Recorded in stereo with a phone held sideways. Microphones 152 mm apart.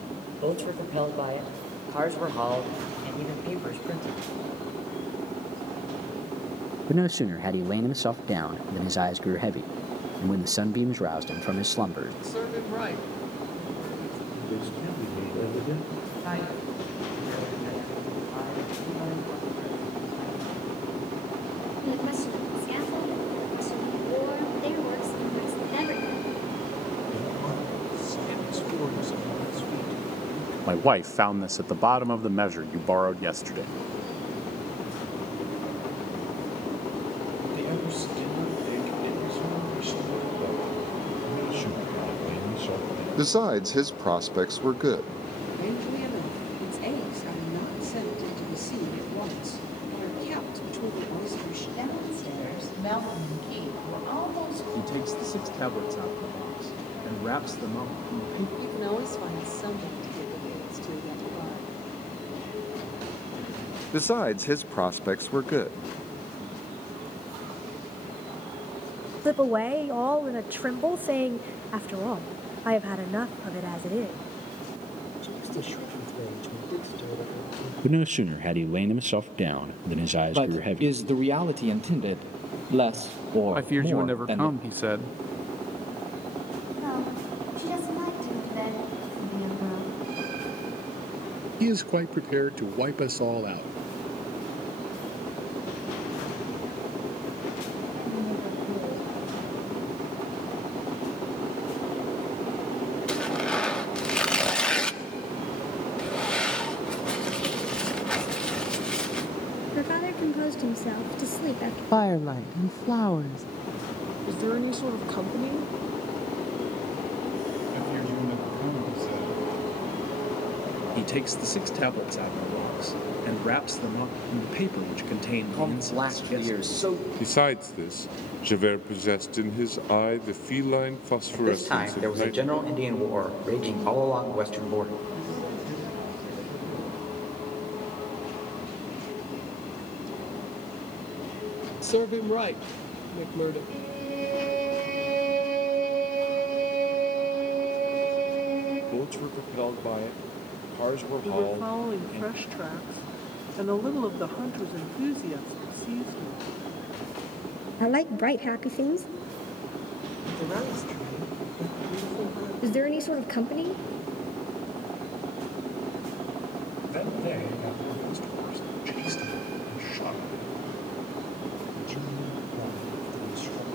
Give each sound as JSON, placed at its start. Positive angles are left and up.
{"t": 0.4, "sound": "a man speaking", "side_deg": -55, "distance_m": 3.5}
{"t": 6.9, "sound": "a man speaking", "side_deg": -20, "distance_m": 0.6}
{"t": 12.2, "sound": "a woman speaking", "side_deg": 0, "distance_m": 5.5}
{"t": 14.3, "sound": "a man speaking", "side_deg": 55, "distance_m": 3.5}
{"t": 16.1, "sound": "a man speaking", "side_deg": 0, "distance_m": 10.0}
{"t": 21.8, "sound": "a woman speaking", "side_deg": 40, "distance_m": 5.5}
{"t": 27.1, "sound": "a man speaking", "side_deg": 15, "distance_m": 4.0}
{"t": 30.7, "sound": "a man speaking", "side_deg": -20, "distance_m": 0.5}
{"t": 37.4, "sound": "a man speaking", "side_deg": -35, "distance_m": 6.5}
{"t": 41.3, "sound": "a man speaking", "side_deg": 45, "distance_m": 5.0}
{"t": 43.2, "sound": "a man speaking", "side_deg": -25, "distance_m": 0.8}
{"t": 45.6, "sound": "a woman speaking", "side_deg": 60, "distance_m": 3.5}
{"t": 51.8, "sound": "a woman speaking", "side_deg": 30, "distance_m": 8.0}
{"t": 54.7, "sound": "a man speaking", "side_deg": 25, "distance_m": 1.7}
{"t": 58.6, "sound": "a woman speaking", "side_deg": 25, "distance_m": 2.5}
{"t": 63.9, "sound": "a man speaking", "side_deg": 15, "distance_m": 0.6}
{"t": 69.2, "sound": "a woman speaking", "side_deg": -10, "distance_m": 0.9}
{"t": 75.2, "sound": "a man speaking", "side_deg": 40, "distance_m": 4.0}
{"t": 77.8, "sound": "a man speaking", "side_deg": -50, "distance_m": 0.6}
{"t": 80.3, "sound": "a man speaking", "side_deg": -40, "distance_m": 1.4}
{"t": 83.5, "sound": "a man speaking", "side_deg": -10, "distance_m": 0.6}
{"t": 86.8, "sound": "a woman speaking", "side_deg": -15, "distance_m": 10.0}
{"t": 91.6, "sound": "a man speaking", "side_deg": -65, "distance_m": 0.6}
{"t": 98.0, "sound": "a woman speaking", "side_deg": -50, "distance_m": 5.5}
{"t": 103.1, "sound": "tearing paper", "side_deg": 5, "distance_m": 1.6}
{"t": 109.8, "sound": "a woman speaking", "side_deg": 60, "distance_m": 1.4}
{"t": 111.9, "sound": "a woman speaking", "side_deg": 20, "distance_m": 0.6}
{"t": 114.3, "sound": "a woman speaking", "side_deg": -30, "distance_m": 1.4}
{"t": 117.7, "sound": "a man speaking", "side_deg": -60, "distance_m": 6.5}
{"t": 121.0, "sound": "a man speaking", "side_deg": 65, "distance_m": 1.6}
{"t": 125.5, "sound": "a man speaking", "side_deg": -25, "distance_m": 2.5}
{"t": 127.2, "sound": "a man speaking", "side_deg": 60, "distance_m": 0.8}
{"t": 131.3, "sound": "a man speaking", "side_deg": -10, "distance_m": 4.5}
{"t": 135.1, "sound": "a man speaking", "side_deg": -65, "distance_m": 8.0}
{"t": 141.8, "sound": "a woman speaking", "side_deg": 40, "distance_m": 1.4}
{"t": 143.7, "sound": "a violin", "side_deg": -55, "distance_m": 7.5}
{"t": 148.9, "sound": "a man speaking", "side_deg": 50, "distance_m": 1.2}
{"t": 151.2, "sound": "a woman speaking", "side_deg": -10, "distance_m": 2.5}
{"t": 157.8, "sound": "a woman speaking", "side_deg": 65, "distance_m": 1.2}
{"t": 160.3, "sound": "a woman speaking", "side_deg": 5, "distance_m": 4.5}
{"t": 162.6, "sound": "a woman speaking", "side_deg": 60, "distance_m": 1.2}
{"t": 166.9, "sound": "a man speaking", "side_deg": 65, "distance_m": 6.5}
{"t": 171.7, "sound": "a man speaking", "side_deg": -80, "distance_m": 6.5}